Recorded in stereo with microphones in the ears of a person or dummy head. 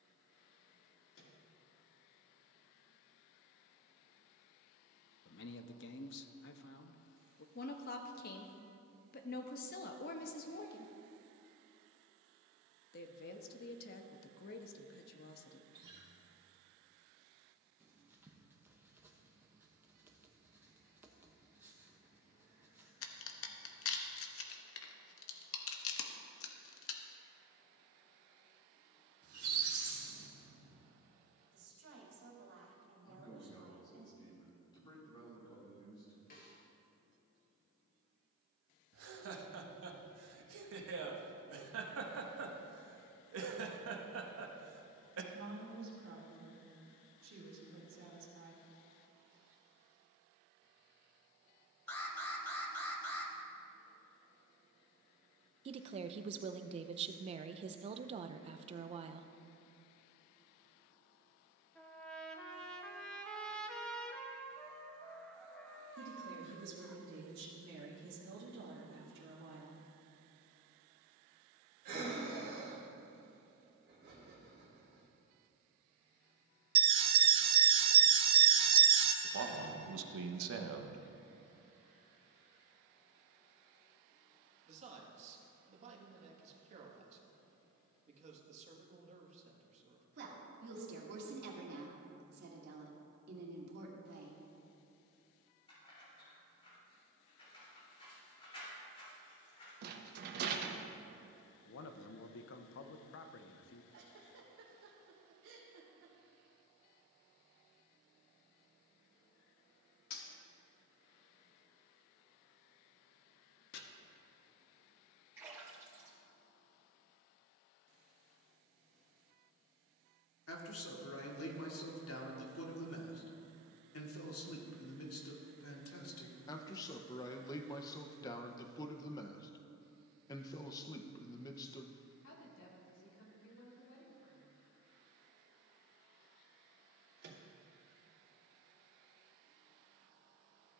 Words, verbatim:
But many of the games I found One o'clock came, but no Priscilla or Missus Morgan. They advanced to the attack with the greatest impetuosity. The stripes are black and I've got a yellowish white. Star Wars game to break the melancholy news to you. Yeah. Mama was proud of her. She was quite satisfied. He declared he was willing David should marry his elder daughter after a while. He declared he was willing David should marry his elder daughter after a while. The bottom was clean sand. Besides, the bite in the neck is paralyzing because the cervical nerve centers are... Well, you'll stare worse than ever now, said Adela, in an important way. One of them will become public property in the future. After supper I laid myself down at the foot of the mast and fell asleep in the midst of fantastic... After supper I laid myself down at the foot of the mast and fell asleep in the midst of... How the devil does he come to be one of the wedding party?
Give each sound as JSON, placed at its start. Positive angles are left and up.
{"t": 1.1, "sound": "a microwave", "side_deg": 65, "distance_m": 2.0}
{"t": 5.2, "sound": "a man speaking", "side_deg": 60, "distance_m": 0.6}
{"t": 7.5, "sound": "a woman speaking", "side_deg": 50, "distance_m": 0.6}
{"t": 12.9, "sound": "a woman speaking", "side_deg": 50, "distance_m": 0.7}
{"t": 15.7, "sound": "a guitar", "side_deg": -30, "distance_m": 2.5}
{"t": 17.8, "sound": "writing", "side_deg": -15, "distance_m": 0.8}
{"t": 23.0, "sound": "a crack", "side_deg": 65, "distance_m": 0.7}
{"t": 29.2, "sound": "a squeak", "side_deg": -55, "distance_m": 1.9}
{"t": 31.5, "sound": "a woman speaking", "side_deg": -55, "distance_m": 3.0}
{"t": 33.0, "sound": "a man speaking", "side_deg": 25, "distance_m": 2.5}
{"t": 36.3, "sound": "a snare drum", "side_deg": 50, "distance_m": 1.6}
{"t": 38.9, "sound": "laughter", "side_deg": -80, "distance_m": 1.3}
{"t": 45.3, "sound": "a woman speaking", "side_deg": -65, "distance_m": 2.5}
{"t": 51.9, "sound": "an alarm", "side_deg": 10, "distance_m": 0.9}
{"t": 55.6, "sound": "a woman speaking", "side_deg": -35, "distance_m": 0.5}
{"t": 61.8, "sound": "a trumpet", "side_deg": 5, "distance_m": 0.8}
{"t": 66.0, "sound": "a woman speaking", "side_deg": -55, "distance_m": 1.7}
{"t": 71.8, "sound": "breathing", "side_deg": -45, "distance_m": 2.0}
{"t": 76.8, "sound": "an alarm", "side_deg": -35, "distance_m": 0.6}
{"t": 79.2, "sound": "a man speaking", "side_deg": -85, "distance_m": 0.9}
{"t": 84.7, "sound": "a man speaking", "side_deg": -40, "distance_m": 1.4}
{"t": 90.2, "sound": "a woman speaking", "side_deg": -60, "distance_m": 2.0}
{"t": 95.7, "sound": "keys jangling", "side_deg": 30, "distance_m": 3.0}
{"t": 99.8, "sound": "a rattle", "side_deg": -60, "distance_m": 0.8}
{"t": 101.7, "sound": "a man speaking", "side_deg": 65, "distance_m": 0.6}
{"t": 103.9, "sound": "a giggle", "side_deg": -65, "distance_m": 1.7}
{"t": 110.1, "sound": "a dropped coin", "side_deg": 60, "distance_m": 1.3}
{"t": 113.7, "sound": "chopping", "side_deg": 55, "distance_m": 1.0}
{"t": 115.4, "sound": "a splash", "side_deg": -15, "distance_m": 2.0}
{"t": 120.5, "sound": "a man speaking", "side_deg": 70, "distance_m": 1.4}
{"t": 126.5, "sound": "a man speaking", "side_deg": 20, "distance_m": 0.6}
{"t": 132.2, "sound": "a woman speaking", "side_deg": 70, "distance_m": 1.8}
{"t": 137.2, "sound": "a microwave", "side_deg": -60, "distance_m": 2.0}